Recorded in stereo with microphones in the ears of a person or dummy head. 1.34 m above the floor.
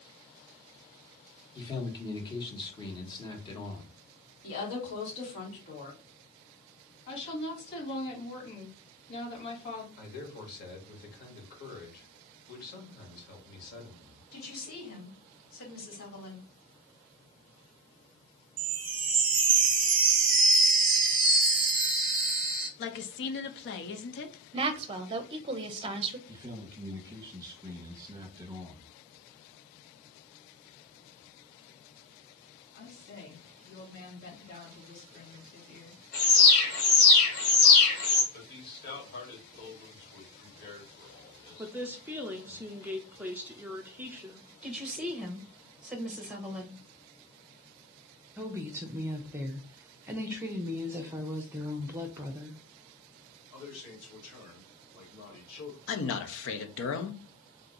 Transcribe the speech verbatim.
He found the communication screen and snapped it on. The other closed the front door. I shall not stay long at Morton, now that my father... I therefore said, with a kind of courage, which sometimes helped me suddenly. Did you see him? Said Missus Evelyn. Like a scene in a play, isn't it? Maxwell, though equally astonished with... He found the communication screen and snapped it on. I say, the old man bent down to whisper in his ear. But these stout-hearted pilgrims were prepared for all this. But this feeling soon gave place to irritation. Did you see him? Said Missus Evelyn. Toby took me up there, and they treated me as if I was their own blood brother. Other saints were turned, like naughty children. I'm not afraid of Durham.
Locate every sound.
1.6 s a man speaking: 25° left (ahead or behind), 1.4 m
4.4 s a woman speaking: 70° left (ahead or behind), 2.5 m
7.1 s a woman speaking: 65° left (ahead or behind), 3 m
10.0 s a man speaking: 55° left (ahead or behind), 2 m
14.3 s a woman speaking: 85° left, 3 m
18.6 s a chime: 40° right (ahead or behind), 0.9 m
22.8 s a woman speaking: 50° left (ahead or behind), 0.7 m
24.5 s a woman speaking: 30° right (ahead or behind), 0.7 m
26.3 s a man speaking: 20° right (ahead or behind), 1.2 m
32.8 s a woman speaking: 55° left (ahead or behind), 2.5 m
36.1 s an alarm: 70° left (ahead or behind), 3 m
38.3 s a man speaking: 65° left (ahead or behind), 2.5 m
41.6 s a woman speaking: 10° right (ahead or behind), 0.6 m
44.6 s a woman speaking: 5° right (ahead or behind), 1.0 m
48.4 s a woman speaking: 15° right (ahead or behind), 0.7 m
53.5 s a man speaking: 85° left, 1.8 m
55.9 s a man speaking: 70° left (ahead or behind), 0.9 m